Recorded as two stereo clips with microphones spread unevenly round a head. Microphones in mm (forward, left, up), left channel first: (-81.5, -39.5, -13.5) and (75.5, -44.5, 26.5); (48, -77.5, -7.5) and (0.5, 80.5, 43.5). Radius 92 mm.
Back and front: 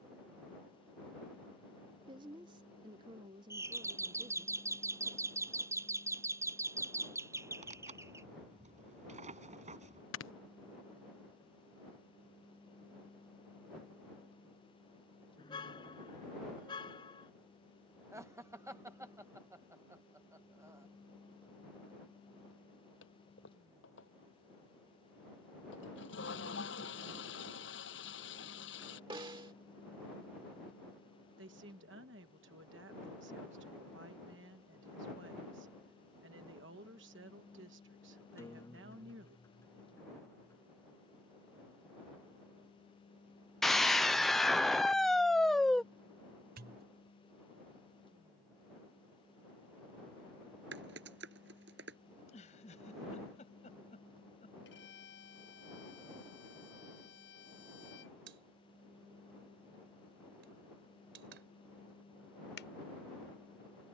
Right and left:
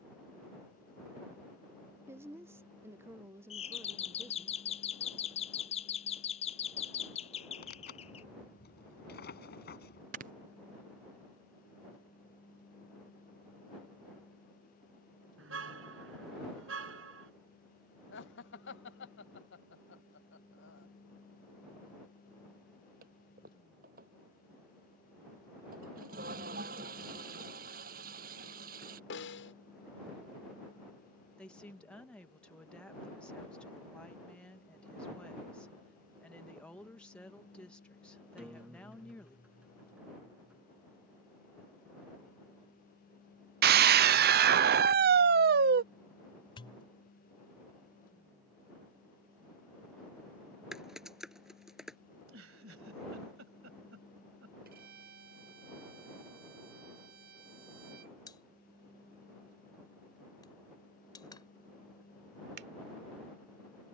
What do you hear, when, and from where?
2.1 s a woman speaking: 45° left
3.5 s a doorbell: 85° right
7.6 s tearing paper: 40° right
10.1 s snoring: 150° left
15.4 s a car horn: 110° left
18.1 s laughter: 75° right
23.0 s a toilet flushing: 145° left
29.1 s a snare drum: 55° right
31.4 s a woman speaking: 10° left
38.4 s a guitar: 90° left
43.6 s a scream: 85° left
46.6 s a pop: 5° right
50.7 s typing on a keyboard: 20° left
52.1 s a giggle: 120° left
54.6 s a violin: 140° left
58.3 s a pop: 5° right
62.6 s a finger snap: 140° left